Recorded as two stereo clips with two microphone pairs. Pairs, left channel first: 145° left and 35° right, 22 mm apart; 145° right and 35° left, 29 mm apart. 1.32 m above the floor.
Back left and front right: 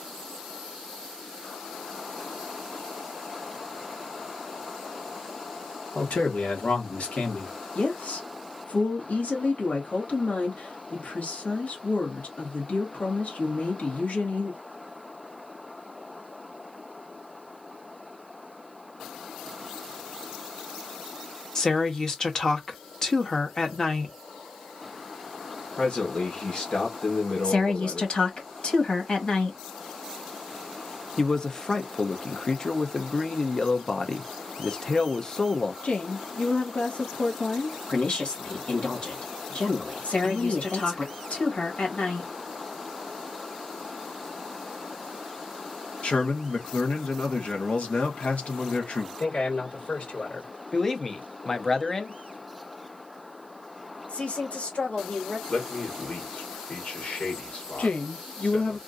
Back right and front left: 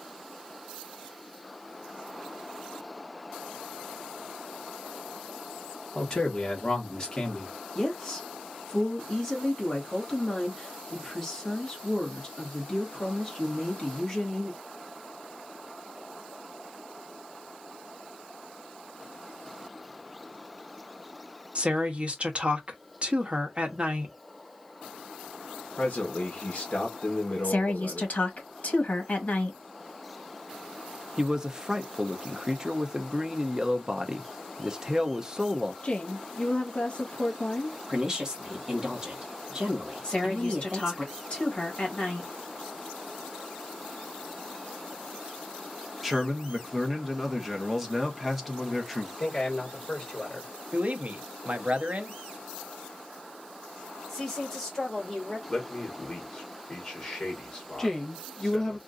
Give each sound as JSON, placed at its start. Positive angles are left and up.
{"t": 6.0, "sound": "a man speaking", "azimuth_deg": 155, "distance_m": 1.5}
{"t": 7.8, "sound": "a woman speaking", "azimuth_deg": 140, "distance_m": 1.6}
{"t": 21.6, "sound": "a woman speaking", "azimuth_deg": 80, "distance_m": 1.0}
{"t": 25.8, "sound": "a man speaking", "azimuth_deg": 170, "distance_m": 1.2}
{"t": 27.4, "sound": "a woman speaking", "azimuth_deg": -175, "distance_m": 1.3}
{"t": 31.2, "sound": "a man speaking", "azimuth_deg": 95, "distance_m": 0.6}
{"t": 35.8, "sound": "a woman speaking", "azimuth_deg": 165, "distance_m": 0.6}
{"t": 37.9, "sound": "a woman speaking", "azimuth_deg": 105, "distance_m": 1.5}
{"t": 40.0, "sound": "a woman speaking", "azimuth_deg": 165, "distance_m": 2.0}
{"t": 46.0, "sound": "a man speaking", "azimuth_deg": 125, "distance_m": 1.1}
{"t": 49.2, "sound": "a man speaking", "azimuth_deg": 150, "distance_m": 2.0}
{"t": 50.7, "sound": "a man speaking", "azimuth_deg": 70, "distance_m": 0.7}
{"t": 54.1, "sound": "a woman speaking", "azimuth_deg": 135, "distance_m": 1.9}
{"t": 55.5, "sound": "a man speaking", "azimuth_deg": 150, "distance_m": 1.9}
{"t": 57.8, "sound": "a woman speaking", "azimuth_deg": 140, "distance_m": 0.9}